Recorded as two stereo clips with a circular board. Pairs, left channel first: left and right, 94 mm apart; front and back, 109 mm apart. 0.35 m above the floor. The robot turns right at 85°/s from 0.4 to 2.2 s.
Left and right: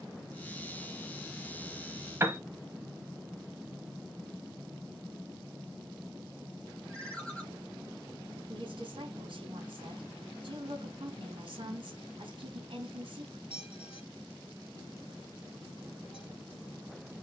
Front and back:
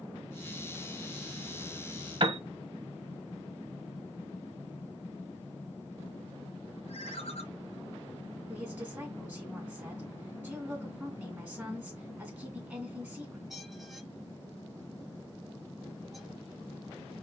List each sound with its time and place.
2.2 s a piano: 150° right, 0.7 m
6.9 s a ringtone: 10° left, 2 m
8.5 s a woman speaking: 115° right, 2.5 m
13.5 s a squeak: 90° left, 0.8 m